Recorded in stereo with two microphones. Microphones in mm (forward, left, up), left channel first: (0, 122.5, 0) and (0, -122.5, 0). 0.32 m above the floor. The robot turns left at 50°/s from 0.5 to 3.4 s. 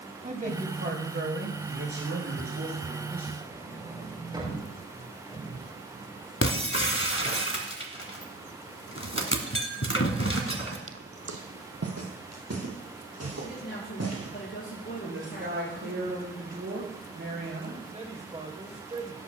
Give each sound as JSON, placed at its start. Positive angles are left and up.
{"t": 0.2, "sound": "a man speaking", "azimuth_deg": -40, "distance_m": 1.9}
{"t": 1.7, "sound": "a man speaking", "azimuth_deg": -65, "distance_m": 4.5}
{"t": 3.4, "sound": "a sliding door", "side_deg": -20, "distance_m": 4.5}
{"t": 6.4, "sound": "breaking glass", "side_deg": 60, "distance_m": 1.4}
{"t": 10.9, "sound": "footsteps", "side_deg": -55, "distance_m": 0.6}
{"t": 13.4, "sound": "a woman speaking", "side_deg": 45, "distance_m": 6.0}
{"t": 15.0, "sound": "a woman speaking", "side_deg": -55, "distance_m": 5.5}
{"t": 17.9, "sound": "a man speaking", "side_deg": -25, "distance_m": 1.5}